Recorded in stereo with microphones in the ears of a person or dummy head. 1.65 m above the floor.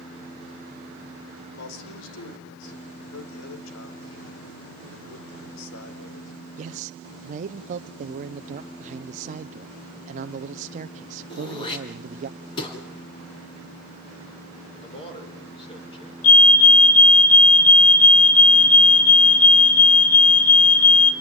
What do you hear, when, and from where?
1.6 s a man speaking: 80° left, 5 m
6.6 s a man speaking: 40° right (ahead or behind), 0.8 m
11.3 s throat clearing: 25° left (ahead or behind), 4.5 m
14.8 s a man speaking: 30° left (ahead or behind), 6.5 m
16.2 s a fire alarm: 40° left (ahead or behind), 3 m